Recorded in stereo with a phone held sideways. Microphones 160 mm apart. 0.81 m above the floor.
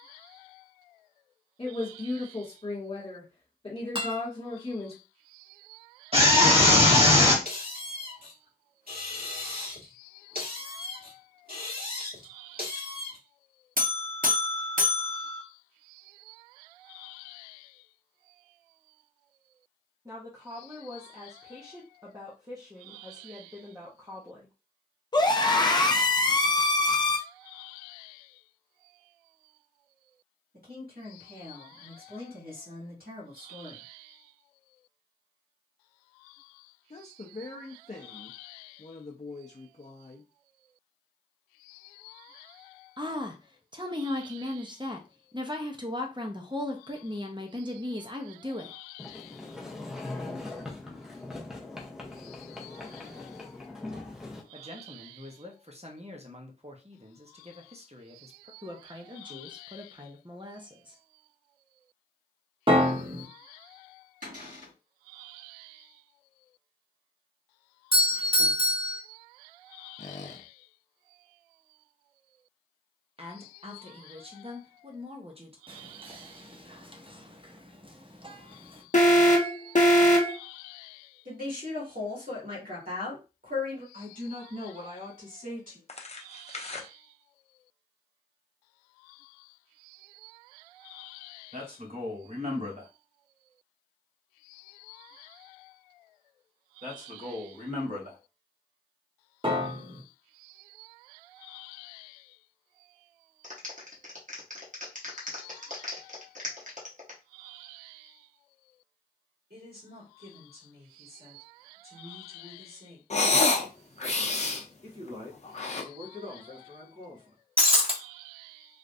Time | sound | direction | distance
1.6 | a woman speaking | 35° left (ahead or behind) | 1.6 m
4.0 | a guitar | 35° right (ahead or behind) | 1.3 m
6.1 | a scream | 35° right (ahead or behind) | 1.8 m
7.5 | a squeak | 70° right (ahead or behind) | 1.8 m
13.8 | a buzzer | 60° right (ahead or behind) | 0.8 m
20.1 | a woman speaking | 20° right (ahead or behind) | 0.8 m
25.1 | a scream | 25° left (ahead or behind) | 0.6 m
30.5 | a woman speaking | 65° right (ahead or behind) | 2 m
36.9 | a woman speaking | 45° left (ahead or behind) | 0.5 m
43.0 | a woman speaking | 30° right (ahead or behind) | 0.6 m
49.0 | a sliding door | 5° right (ahead or behind) | 0.7 m
54.5 | a man speaking | 40° right (ahead or behind) | 0.8 m
58.6 | a woman speaking | 30° right (ahead or behind) | 0.8 m
62.7 | a piano | 30° right (ahead or behind) | 0.6 m
64.2 | a cupboard door | 60° right (ahead or behind) | 1.8 m
67.9 | a doorbell | 35° right (ahead or behind) | 0.9 m
70.0 | a squeak | 50° left (ahead or behind) | 0.7 m
73.2 | a woman speaking | 35° right (ahead or behind) | 0.8 m
75.7 | whispering | 35° right (ahead or behind) | 0.6 m
78.9 | an alarm | 50° left (ahead or behind) | 0.6 m
81.2 | a woman speaking | 60° right (ahead or behind) | 2 m
83.9 | a woman speaking | 60° right (ahead or behind) | 2 m
85.9 | tearing paper | 40° left (ahead or behind) | 0.5 m
91.5 | a man speaking | 65° right (ahead or behind) | 2 m
96.8 | a man speaking | 55° right (ahead or behind) | 1.6 m
99.4 | a piano | 30° right (ahead or behind) | 0.7 m
103.4 | a clap | 50° right (ahead or behind) | 1.0 m
109.5 | a woman speaking | 75° right (ahead or behind) | 1.9 m
113.1 | breathing | 45° left (ahead or behind) | 0.6 m
114.8 | a man speaking | 60° right (ahead or behind) | 2.0 m
117.6 | breaking glass | 35° right (ahead or behind) | 0.8 m